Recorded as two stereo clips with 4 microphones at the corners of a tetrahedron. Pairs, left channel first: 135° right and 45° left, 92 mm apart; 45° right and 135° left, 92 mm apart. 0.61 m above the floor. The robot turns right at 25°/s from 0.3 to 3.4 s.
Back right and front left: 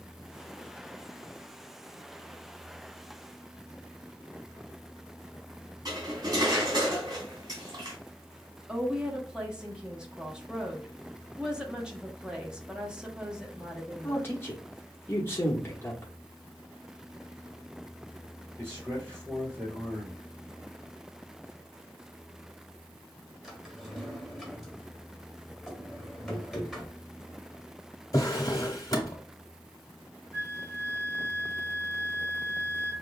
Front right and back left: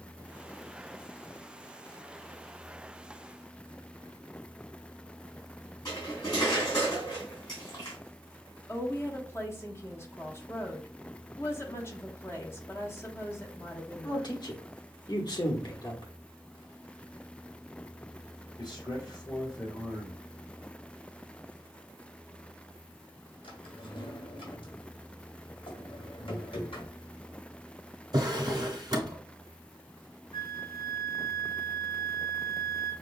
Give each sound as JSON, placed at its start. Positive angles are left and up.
{"t": 5.8, "sound": "cutlery clinking", "azimuth_deg": 0, "distance_m": 3.0}
{"t": 8.7, "sound": "a woman speaking", "azimuth_deg": -25, "distance_m": 1.0}
{"t": 14.0, "sound": "a man speaking", "azimuth_deg": -75, "distance_m": 1.1}
{"t": 18.6, "sound": "a man speaking", "azimuth_deg": -15, "distance_m": 2.0}
{"t": 23.4, "sound": "a drawer", "azimuth_deg": -40, "distance_m": 1.8}
{"t": 28.1, "sound": "a drawer", "azimuth_deg": 175, "distance_m": 1.5}
{"t": 30.3, "sound": "a flute", "azimuth_deg": -70, "distance_m": 1.1}